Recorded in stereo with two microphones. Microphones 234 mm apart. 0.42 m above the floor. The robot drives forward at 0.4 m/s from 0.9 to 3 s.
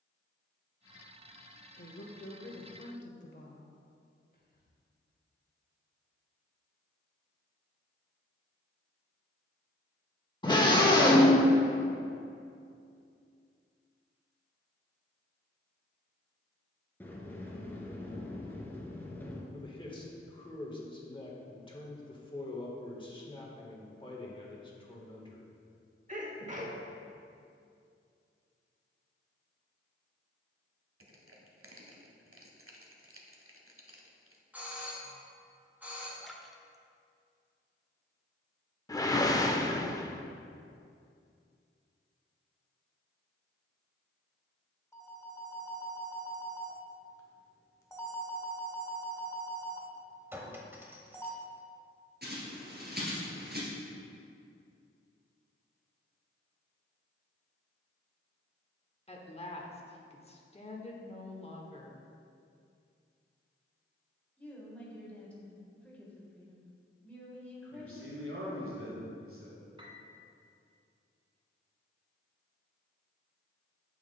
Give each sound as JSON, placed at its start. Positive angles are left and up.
{"t": 1.8, "sound": "a woman speaking", "side_deg": 50, "distance_m": 1.3}
{"t": 4.3, "sound": "whispering", "side_deg": 40, "distance_m": 1.5}
{"t": 10.4, "sound": "a scream", "side_deg": 20, "distance_m": 1.3}
{"t": 17.0, "sound": "a sliding door", "side_deg": 10, "distance_m": 1.2}
{"t": 19.5, "sound": "a man speaking", "side_deg": 20, "distance_m": 1.2}
{"t": 26.1, "sound": "a sneeze", "side_deg": -30, "distance_m": 1.0}
{"t": 31.0, "sound": "crushing", "side_deg": -65, "distance_m": 0.9}
{"t": 34.5, "sound": "a doorbell", "side_deg": -5, "distance_m": 1.6}
{"t": 36.2, "sound": "a splash", "side_deg": 0, "distance_m": 0.6}
{"t": 38.9, "sound": "a whoosh", "side_deg": 15, "distance_m": 0.5}
{"t": 44.9, "sound": "a phone ringing", "side_deg": 10, "distance_m": 1.0}
{"t": 50.3, "sound": "a clink", "side_deg": -10, "distance_m": 0.9}
{"t": 52.2, "sound": "a bird", "side_deg": -45, "distance_m": 2.5}
{"t": 59.1, "sound": "a woman speaking", "side_deg": 25, "distance_m": 0.9}
{"t": 64.4, "sound": "a woman speaking", "side_deg": 5, "distance_m": 1.9}
{"t": 67.7, "sound": "a man speaking", "side_deg": -60, "distance_m": 1.8}
{"t": 69.8, "sound": "a piano", "side_deg": -25, "distance_m": 1.1}